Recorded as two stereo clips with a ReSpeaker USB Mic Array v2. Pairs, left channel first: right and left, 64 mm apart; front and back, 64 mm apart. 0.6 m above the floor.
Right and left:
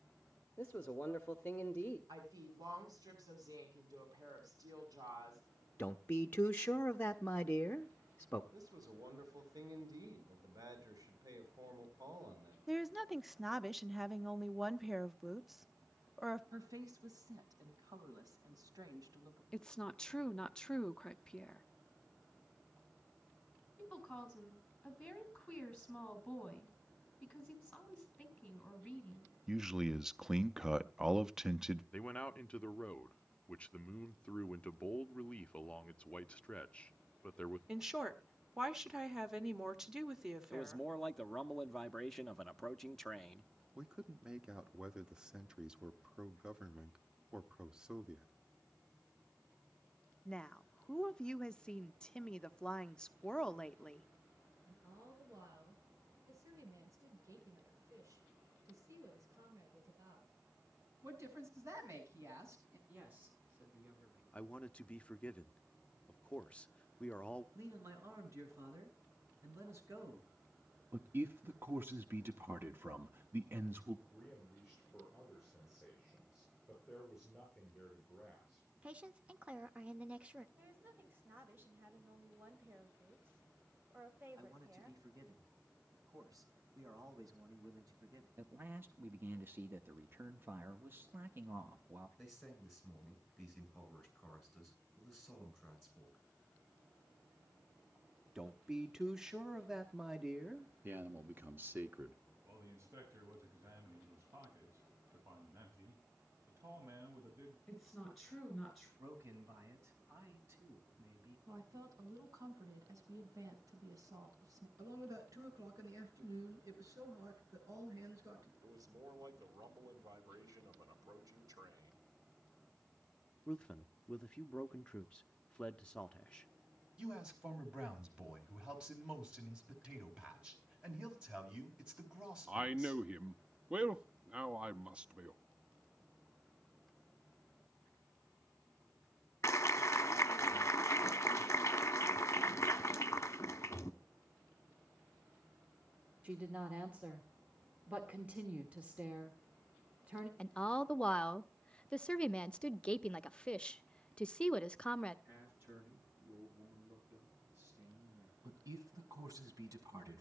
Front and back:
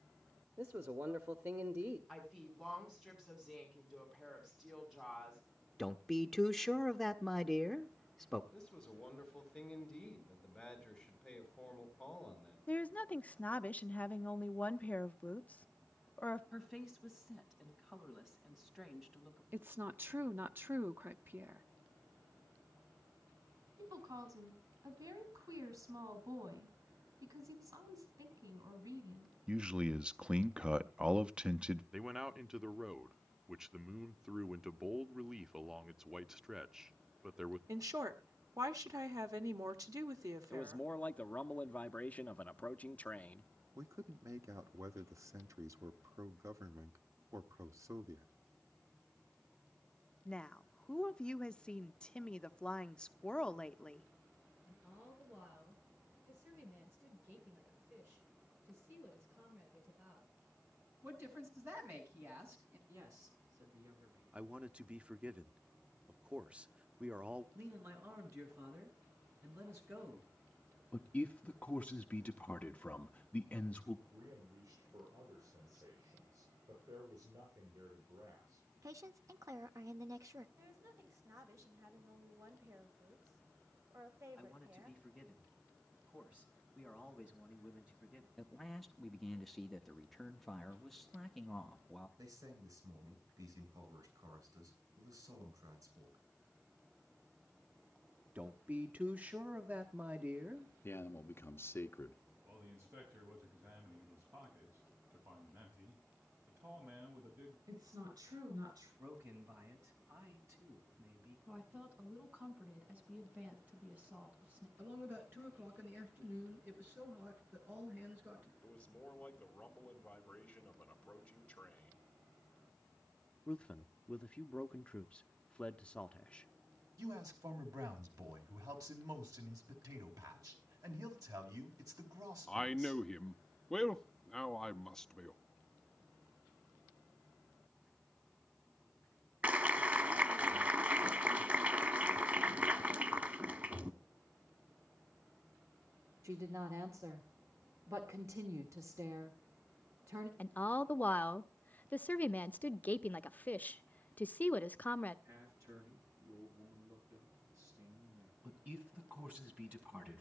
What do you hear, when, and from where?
0.6 s a man speaking: 150° right, 1.1 m
2.1 s a woman speaking: 95° left, 5.5 m
5.8 s a man speaking: 95° right, 0.7 m
8.5 s a man speaking: 80° left, 3.5 m
12.7 s a woman speaking: 5° left, 0.6 m
16.5 s a woman speaking: 95° left, 3.5 m
19.5 s a woman speaking: 160° right, 0.7 m
23.8 s a woman speaking: 170° right, 5 m
29.5 s a man speaking: 155° left, 0.5 m
31.9 s a man speaking: 115° right, 0.7 m
37.7 s a woman speaking: 170° left, 1.5 m
40.5 s a man speaking: 15° right, 0.6 m
43.8 s a man speaking: 165° left, 1.0 m
50.2 s a woman speaking: 45° right, 0.6 m
54.7 s a woman speaking: 125° left, 9.5 m
61.0 s a woman speaking: 130° left, 6.5 m
62.9 s a man speaking: 150° left, 5 m
64.3 s a man speaking: 135° right, 0.7 m
67.5 s a man speaking: 130° left, 7 m
70.9 s a man speaking: 60° left, 1.0 m
74.1 s a man speaking: 175° left, 8 m
78.8 s a woman speaking: 155° left, 1.2 m
80.6 s a woman speaking: 145° left, 3.5 m
84.3 s a man speaking: 105° left, 4.5 m
88.4 s a man speaking: 90° left, 1.0 m
92.2 s a man speaking: straight behind, 8 m
98.3 s a man speaking: 160° left, 1.3 m
100.8 s a man speaking: 40° left, 1.2 m
102.4 s a man speaking: 135° left, 5 m
107.7 s a woman speaking: 175° right, 7 m
109.0 s a man speaking: 135° left, 4.5 m
111.5 s a woman speaking: 115° left, 5.5 m
114.8 s a man speaking: 125° left, 8 m
118.6 s a man speaking: 70° left, 2.5 m
123.5 s a man speaking: 45° right, 0.6 m
127.0 s a man speaking: 165° left, 4.5 m
132.5 s a man speaking: 65° left, 0.6 m
139.4 s a clap: 125° right, 1.1 m
146.2 s a woman speaking: 155° left, 1.7 m
150.4 s a woman speaking: 35° right, 0.7 m
155.2 s a man speaking: 145° left, 10 m
158.4 s a man speaking: 115° left, 4.5 m